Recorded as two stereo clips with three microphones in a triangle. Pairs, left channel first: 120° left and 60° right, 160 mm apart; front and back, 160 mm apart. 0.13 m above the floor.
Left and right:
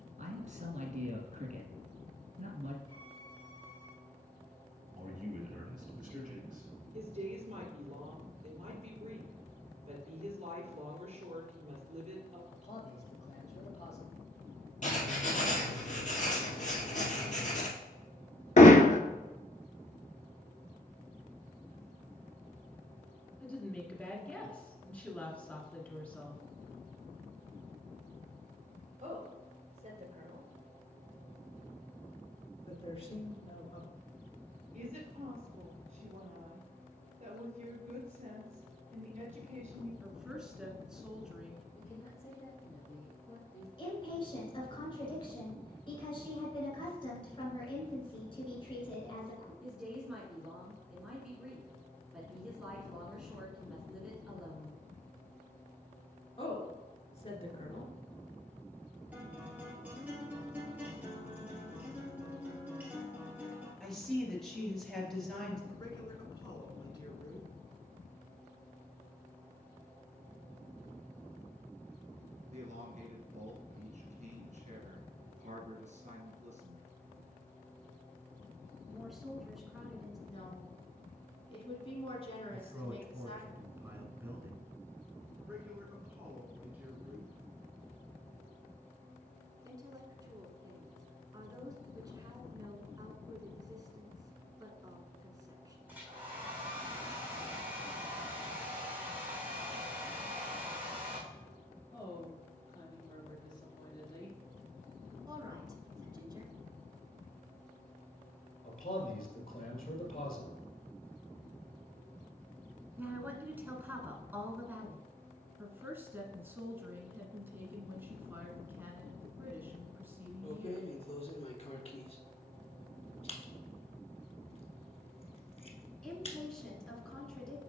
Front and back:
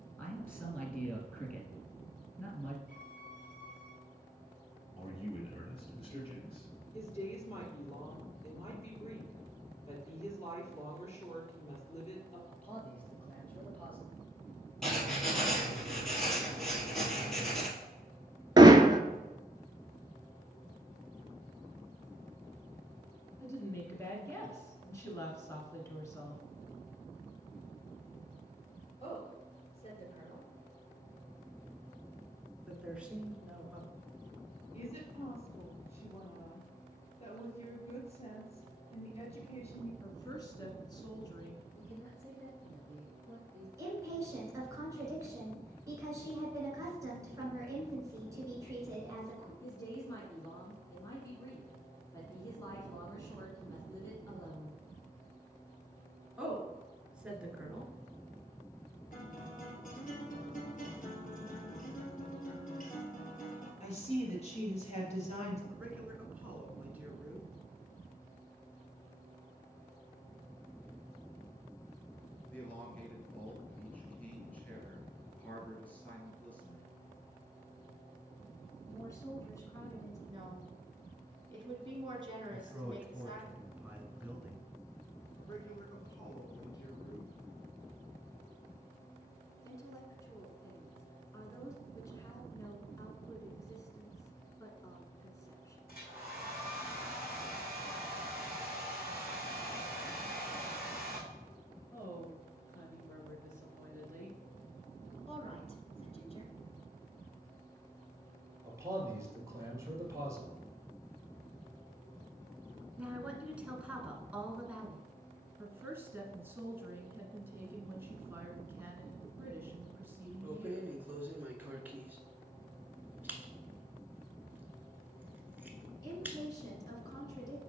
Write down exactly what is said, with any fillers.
I have some idea of cricket. Not much. Are you in earnest, Mister Jinx? His days might be long, they might be brief, but be his life long or short, he must live it up. Hobbies and plans for the possible. I didn't make a bad guess. And she laughed softly to herself. Oh, said the Colonel. But there seemed no hope. Is it possible, she went on, that with your good sense and the education you... Her first step in soldiering... We cannot say definitely what is... Impatient of contradiction, because she had been accustomed from her infancy to be treated as a... His days might be long, they might be brief, but be his life long or short, he must live it alone. Oh, said the Colonel. I see that she has had designs a regular Apollo, my dear Ruth. The elongated bulk of each cane chair harbored a silent listener. More soldiers crowded into no. It would be more generous to make the silent pilot building. A regular Apollo, my dear Ruth. Intellectual things are those which have no outward existence, but of conception. Oh, honey murmured disappointedly. All right, said Ginger. Upon these, the clams were deposited. Now I want you to tell Papa all about it. Her first step in soldiering had been taken when she fired a cannon at the British in the preceding year. Opening and closing my car keys. Impatient of contradiction.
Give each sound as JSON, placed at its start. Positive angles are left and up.
{"t": 0.2, "sound": "a man speaking", "azimuth_deg": -75, "distance_m": 2.0}
{"t": 2.9, "sound": "a violin", "azimuth_deg": -10, "distance_m": 2.5}
{"t": 5.0, "sound": "a man speaking", "azimuth_deg": -45, "distance_m": 2.5}
{"t": 6.9, "sound": "a woman speaking", "azimuth_deg": -30, "distance_m": 2.5}
{"t": 12.5, "sound": "a man speaking", "azimuth_deg": 80, "distance_m": 2.5}
{"t": 14.8, "sound": "writing", "azimuth_deg": 85, "distance_m": 1.9}
{"t": 18.6, "sound": "hammering", "azimuth_deg": 120, "distance_m": 0.6}
{"t": 23.4, "sound": "a woman speaking", "azimuth_deg": 50, "distance_m": 1.7}
{"t": 29.0, "sound": "a woman speaking", "azimuth_deg": -35, "distance_m": 2.5}
{"t": 32.6, "sound": "a man speaking", "azimuth_deg": 100, "distance_m": 1.5}
{"t": 34.7, "sound": "a woman speaking", "azimuth_deg": -40, "distance_m": 2.0}
{"t": 40.0, "sound": "a woman speaking", "azimuth_deg": 20, "distance_m": 1.1}
{"t": 41.7, "sound": "a woman speaking", "azimuth_deg": 80, "distance_m": 2.5}
{"t": 43.8, "sound": "a woman speaking", "azimuth_deg": 125, "distance_m": 1.6}
{"t": 49.6, "sound": "a woman speaking", "azimuth_deg": 20, "distance_m": 1.7}
{"t": 56.4, "sound": "a woman speaking", "azimuth_deg": 100, "distance_m": 1.7}
{"t": 59.1, "sound": "a guitar", "azimuth_deg": 20, "distance_m": 2.5}
{"t": 63.8, "sound": "a woman speaking", "azimuth_deg": 35, "distance_m": 2.5}
{"t": 65.7, "sound": "a man speaking", "azimuth_deg": 110, "distance_m": 1.1}
{"t": 72.5, "sound": "a man speaking", "azimuth_deg": -80, "distance_m": 1.7}
{"t": 78.9, "sound": "a woman speaking", "azimuth_deg": 30, "distance_m": 1.3}
{"t": 80.3, "sound": "a woman speaking", "azimuth_deg": 140, "distance_m": 1.9}
{"t": 82.5, "sound": "a man speaking", "azimuth_deg": -115, "distance_m": 1.2}
{"t": 85.4, "sound": "a man speaking", "azimuth_deg": 5, "distance_m": 1.2}
{"t": 89.7, "sound": "a woman speaking", "azimuth_deg": -35, "distance_m": 1.1}
{"t": 95.9, "sound": "a hair dryer", "azimuth_deg": 20, "distance_m": 3.0}
{"t": 101.9, "sound": "a woman speaking", "azimuth_deg": 65, "distance_m": 1.9}
{"t": 105.3, "sound": "a woman speaking", "azimuth_deg": -15, "distance_m": 1.3}
{"t": 108.6, "sound": "a man speaking", "azimuth_deg": 110, "distance_m": 2.0}
{"t": 113.0, "sound": "a woman speaking", "azimuth_deg": -110, "distance_m": 1.1}
{"t": 115.6, "sound": "a woman speaking", "azimuth_deg": -120, "distance_m": 1.2}
{"t": 120.4, "sound": "keys jangling", "azimuth_deg": 105, "distance_m": 0.9}
{"t": 126.0, "sound": "a woman speaking", "azimuth_deg": 40, "distance_m": 1.8}